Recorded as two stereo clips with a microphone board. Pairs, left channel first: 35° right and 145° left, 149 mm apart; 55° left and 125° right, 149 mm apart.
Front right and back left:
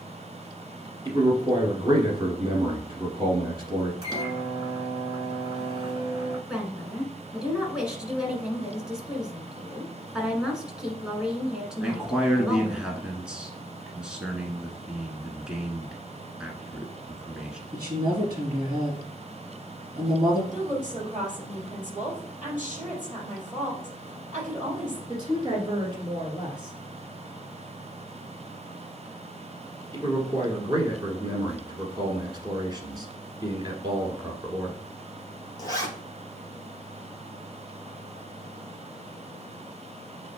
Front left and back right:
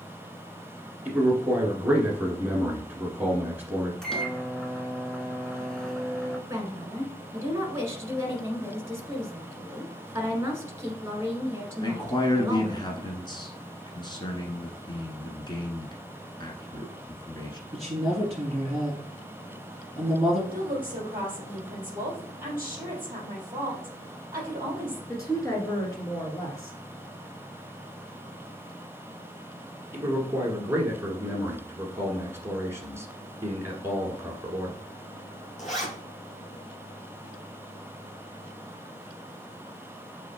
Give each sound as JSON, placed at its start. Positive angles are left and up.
{"t": 1.1, "sound": "a man speaking", "azimuth_deg": 165, "distance_m": 1.7}
{"t": 4.0, "sound": "a microwave", "azimuth_deg": 135, "distance_m": 1.0}
{"t": 6.5, "sound": "a woman speaking", "azimuth_deg": -140, "distance_m": 1.2}
{"t": 11.8, "sound": "a man speaking", "azimuth_deg": 70, "distance_m": 1.2}
{"t": 17.7, "sound": "a woman speaking", "azimuth_deg": -160, "distance_m": 2.5}
{"t": 20.5, "sound": "a woman speaking", "azimuth_deg": 175, "distance_m": 3.0}
{"t": 25.1, "sound": "a woman speaking", "azimuth_deg": 110, "distance_m": 1.4}
{"t": 29.9, "sound": "a man speaking", "azimuth_deg": 175, "distance_m": 1.4}
{"t": 35.6, "sound": "a zipper", "azimuth_deg": 30, "distance_m": 1.6}